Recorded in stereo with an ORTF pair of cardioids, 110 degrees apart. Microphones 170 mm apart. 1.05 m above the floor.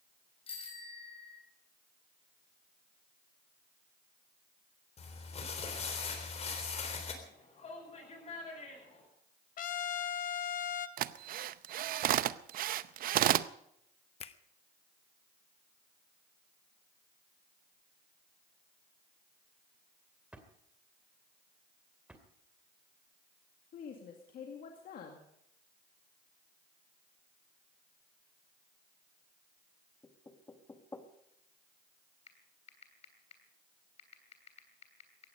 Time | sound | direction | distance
0.5 | a bicycle bell | 35° left | 4 m
5.0 | crumpling | 40° left | 3.5 m
7.2 | a shout | 35° left | 8.5 m
9.6 | a trumpet | 55° left | 1.2 m
11.0 | a drill | 60° right | 0.6 m
14.2 | a finger snap | 35° left | 1.0 m
20.3 | a drawer | 5° right | 2.5 m
23.7 | a woman speaking | 60° left | 2 m
30.0 | knocking | 15° left | 1.5 m
32.3 | typing on a keyboard | 40° left | 3 m